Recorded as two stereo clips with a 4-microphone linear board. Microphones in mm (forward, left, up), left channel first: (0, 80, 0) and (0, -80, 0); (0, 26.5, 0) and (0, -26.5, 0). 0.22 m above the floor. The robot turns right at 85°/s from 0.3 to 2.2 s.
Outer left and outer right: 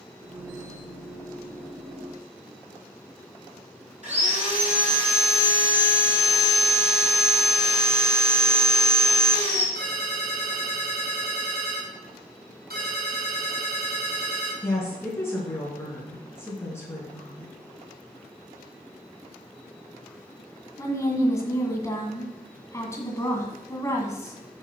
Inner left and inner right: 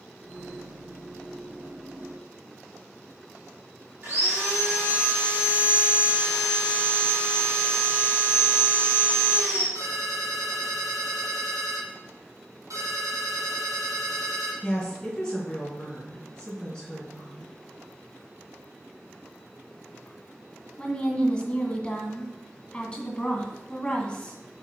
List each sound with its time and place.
4.0 s sawing: 45° right (ahead or behind), 3.5 m
9.8 s a ringtone: 75° right (ahead or behind), 4 m
14.6 s a woman speaking: 15° left (ahead or behind), 3.5 m
20.8 s a woman speaking: 20° left (ahead or behind), 2 m